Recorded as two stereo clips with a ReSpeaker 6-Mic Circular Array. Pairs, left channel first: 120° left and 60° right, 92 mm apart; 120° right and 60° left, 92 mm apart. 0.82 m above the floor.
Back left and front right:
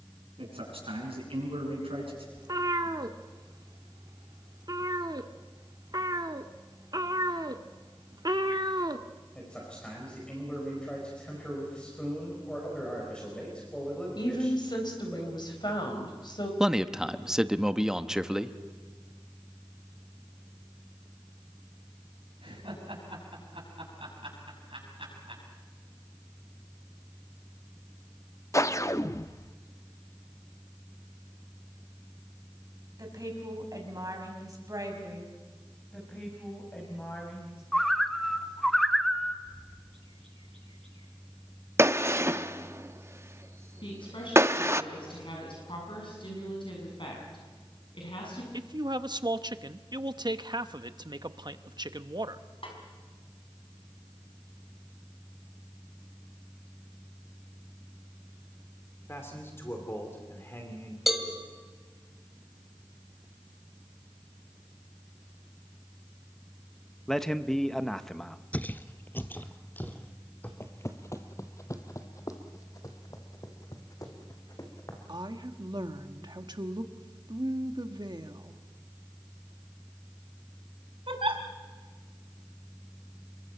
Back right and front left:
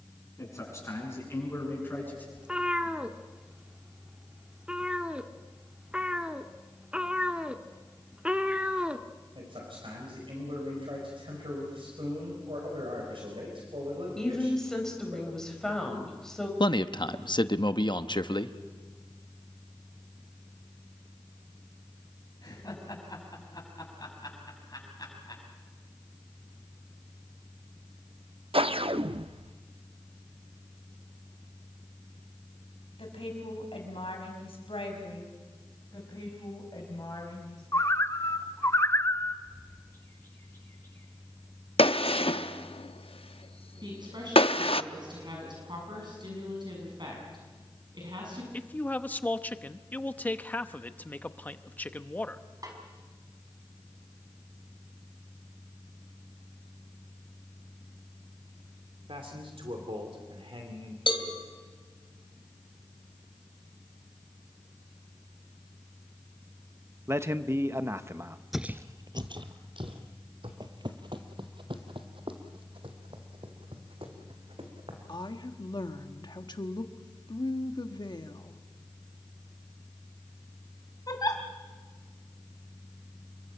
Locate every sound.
0.4 s a man speaking: 65° right, 7.5 m; by 2.3 s 50° right, 7.5 m
2.4 s a cat meowing: 20° right, 1.0 m
9.3 s a man speaking: 40° left, 5 m
14.2 s a woman speaking: 155° left, 4.5 m
16.6 s a man speaking: 145° right, 0.8 m
22.4 s laughter: 70° right, 7.5 m
28.5 s a whoosh: 65° left, 0.5 m
33.0 s a woman speaking: 110° right, 5.5 m
35.9 s a woman speaking: 170° right, 4.5 m
37.7 s a bird: 155° right, 0.8 m
39.4 s a bird: 55° right, 8.5 m
41.8 s a gunshot: 120° right, 0.6 m
43.8 s a woman speaking: 95° left, 7 m
48.5 s a man speaking: 55° right, 0.9 m
52.6 s a snare drum: 110° left, 4.5 m
59.1 s a man speaking: 55° left, 2.5 m
61.1 s a cowbell: 150° right, 2.5 m
67.1 s a man speaking: 35° left, 0.8 m
68.5 s footsteps: 145° left, 0.8 m; by 70.5 s 50° left, 3 m
70.6 s footsteps: 65° left, 1.2 m; by 75.0 s 70° left, 4 m
75.1 s a woman speaking: 90° right, 1.4 m
81.1 s a giggle: 75° right, 2.5 m